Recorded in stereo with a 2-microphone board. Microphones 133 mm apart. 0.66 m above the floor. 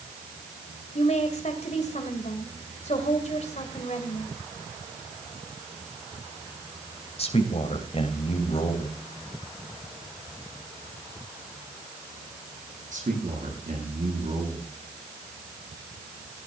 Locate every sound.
0.9 s a woman speaking: 60° left (ahead or behind), 2.5 m
7.2 s a man speaking: 50° left (ahead or behind), 2.5 m
12.9 s a man speaking: 75° right (ahead or behind), 9 m